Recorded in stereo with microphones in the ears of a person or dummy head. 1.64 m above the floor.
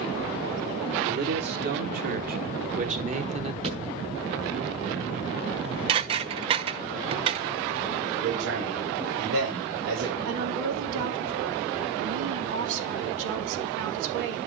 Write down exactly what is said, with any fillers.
The little stone church which Nathan had returning, and then, as it... And on growth in Doubtful Friday, the million offspring are jealous of how it's weighed.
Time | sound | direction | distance
1.1 | a man speaking | 55° right (ahead or behind) | 3.5 m
3.6 | a thud | 35° right (ahead or behind) | 7 m
5.5 | dishes clattering | 30° right (ahead or behind) | 0.9 m
8.2 | a man speaking | 55° right (ahead or behind) | 5.5 m
10.2 | a woman speaking | 75° right (ahead or behind) | 3.5 m